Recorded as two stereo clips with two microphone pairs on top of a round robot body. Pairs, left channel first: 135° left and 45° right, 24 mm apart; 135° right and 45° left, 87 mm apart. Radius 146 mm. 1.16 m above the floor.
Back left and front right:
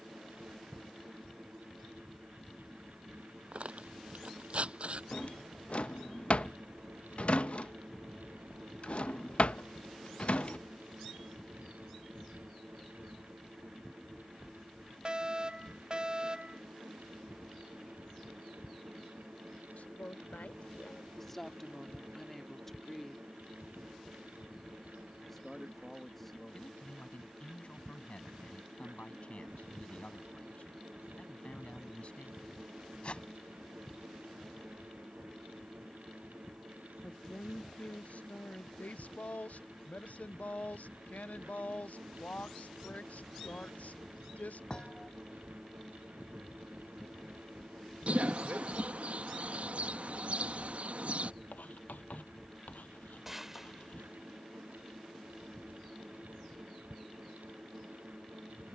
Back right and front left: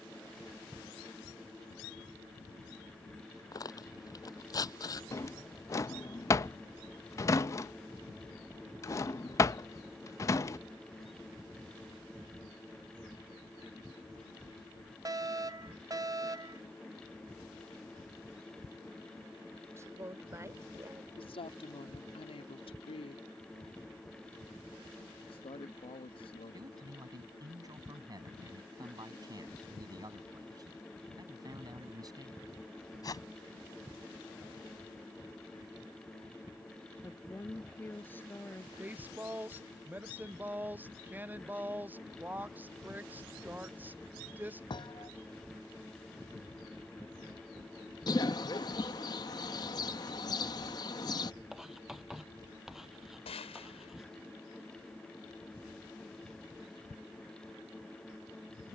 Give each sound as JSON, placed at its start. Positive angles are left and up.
{"t": 3.5, "sound": "tearing paper", "azimuth_deg": -85}
{"t": 5.1, "sound": "a drawer", "azimuth_deg": 170}
{"t": 15.1, "sound": "a fire alarm", "azimuth_deg": 5}
{"t": 19.8, "sound": "a woman speaking", "azimuth_deg": 110}
{"t": 21.2, "sound": "a woman speaking", "azimuth_deg": -145}
{"t": 25.2, "sound": "a man speaking", "azimuth_deg": -145}
{"t": 26.5, "sound": "a man speaking", "azimuth_deg": 95}
{"t": 33.0, "sound": "a whoosh", "azimuth_deg": 180}
{"t": 37.0, "sound": "a woman speaking", "azimuth_deg": 160}
{"t": 38.8, "sound": "a woman speaking", "azimuth_deg": 115}
{"t": 44.7, "sound": "a thud", "azimuth_deg": -170}
{"t": 48.1, "sound": "a bird", "azimuth_deg": -90}
{"t": 51.5, "sound": "writing", "azimuth_deg": 135}
{"t": 53.2, "sound": "a gunshot", "azimuth_deg": -130}